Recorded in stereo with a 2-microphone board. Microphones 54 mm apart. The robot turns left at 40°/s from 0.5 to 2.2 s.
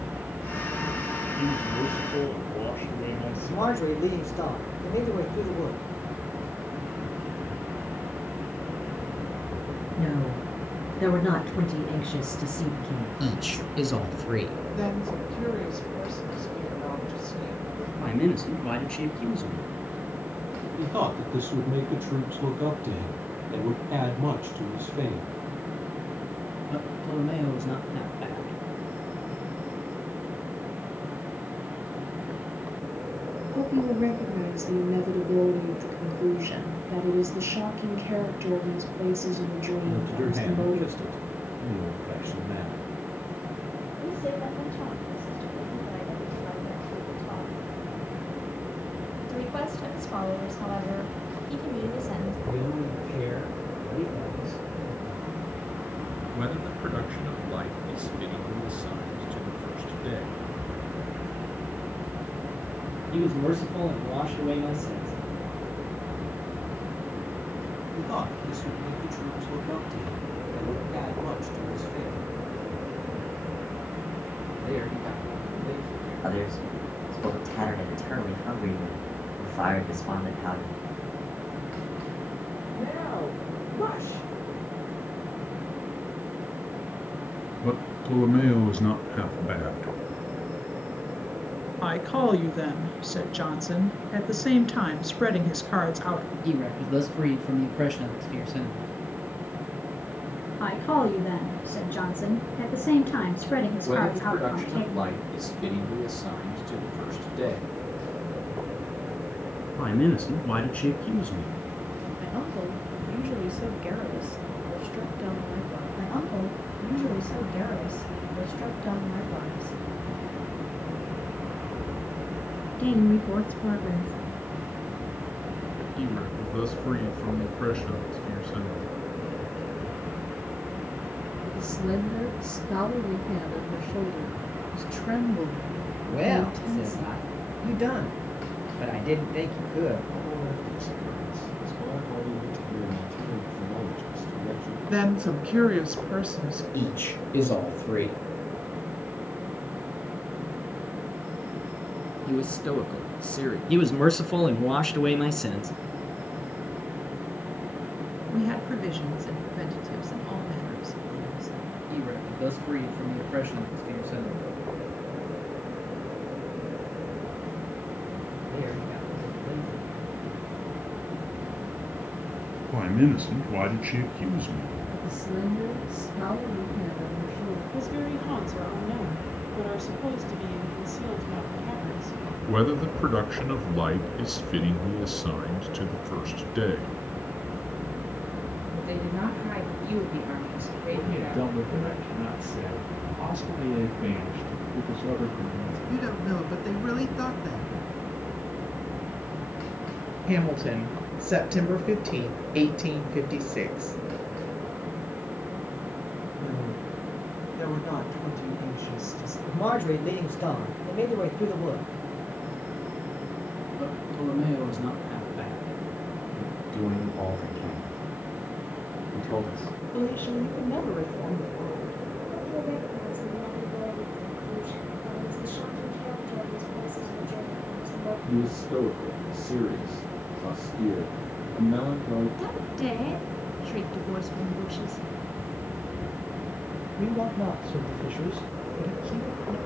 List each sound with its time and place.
1.4 s a man speaking: 165° left, 2.5 m; by 3.8 s 130° left, 2.5 m
3.4 s a man speaking: 65° left (ahead or behind), 3.5 m
10.0 s a woman speaking: 20° left (ahead or behind), 2.0 m
13.2 s a man speaking: centre (ahead or behind), 1.1 m
14.7 s a woman speaking: 10° left (ahead or behind), 6 m
18.0 s a man speaking: 15° left (ahead or behind), 2 m
20.8 s a man speaking: 40° right (ahead or behind), 3.5 m
26.7 s a man speaking: 15° left (ahead or behind), 3.5 m
33.5 s a woman speaking: 55° right (ahead or behind), 2.5 m
39.9 s a man speaking: 45° right (ahead or behind), 2.5 m
44.0 s a woman speaking: 30° left (ahead or behind), 4 m
49.2 s a woman speaking: 10° left (ahead or behind), 3.5 m
52.5 s a man speaking: 10° left (ahead or behind), 7.5 m
56.3 s a man speaking: 25° right (ahead or behind), 1.8 m
63.1 s a man speaking: 15° right (ahead or behind), 3.5 m
67.9 s a man speaking: 5° right (ahead or behind), 7 m
74.6 s a man speaking: 20° right (ahead or behind), 4.5 m
76.2 s a man speaking: 10° left (ahead or behind), 7.5 m
82.7 s a woman speaking: 50° left (ahead or behind), 4.5 m
87.6 s a man speaking: 20° left (ahead or behind), 1.8 m
91.8 s a woman speaking: 5° left (ahead or behind), 1.4 m
96.4 s a man speaking: centre (ahead or behind), 3 m
100.6 s a woman speaking: 35° left (ahead or behind), 1.3 m
103.8 s a man speaking: 5° left (ahead or behind), 5.5 m
109.8 s a man speaking: 25° left (ahead or behind), 1.4 m
112.2 s a woman speaking: 25° right (ahead or behind), 2 m
116.0 s a woman speaking: 20° left (ahead or behind), 5.5 m
122.8 s a woman speaking: 30° left (ahead or behind), 1.4 m
126.0 s a man speaking: 15° left (ahead or behind), 1.3 m
131.4 s a woman speaking: 20° left (ahead or behind), 2.5 m
136.1 s a man speaking: 20° right (ahead or behind), 2.5 m
140.1 s a man speaking: 25° left (ahead or behind), 3.5 m
144.9 s a woman speaking: 20° right (ahead or behind), 1.5 m
146.7 s a man speaking: 45° left (ahead or behind), 3.5 m
152.3 s a man speaking: 25° left (ahead or behind), 1.1 m
153.7 s a man speaking: 10° left (ahead or behind), 1.1 m
158.3 s a woman speaking: 10° right (ahead or behind), 1.9 m
161.9 s a man speaking: 35° right (ahead or behind), 2.5 m
168.5 s a man speaking: 45° right (ahead or behind), 3.5 m
172.7 s a man speaking: 25° right (ahead or behind), 1.8 m
174.9 s a woman speaking: 20° right (ahead or behind), 5.5 m
177.7 s a woman speaking: centre (ahead or behind), 2.5 m
182.5 s a man speaking: 5° right (ahead or behind), 1.2 m
188.7 s a woman speaking: 30° right (ahead or behind), 2.5 m
190.9 s a man speaking: 25° right (ahead or behind), 4.5 m
195.9 s a man speaking: 10° left (ahead or behind), 1.5 m
200.3 s a woman speaking: 20° right (ahead or behind), 2.5 m
206.4 s a woman speaking: 60° left (ahead or behind), 3 m
209.5 s a man speaking: 35° left (ahead or behind), 3 m
213.8 s a man speaking: centre (ahead or behind), 5 m
216.4 s a man speaking: 20° left (ahead or behind), 4.5 m
219.9 s a woman speaking: 35° left (ahead or behind), 3.5 m
222.3 s a woman speaking: 25° right (ahead or behind), 7 m
228.3 s a man speaking: centre (ahead or behind), 4.5 m
232.4 s a woman speaking: 5° left (ahead or behind), 1.4 m
237.0 s a man speaking: 25° right (ahead or behind), 3.5 m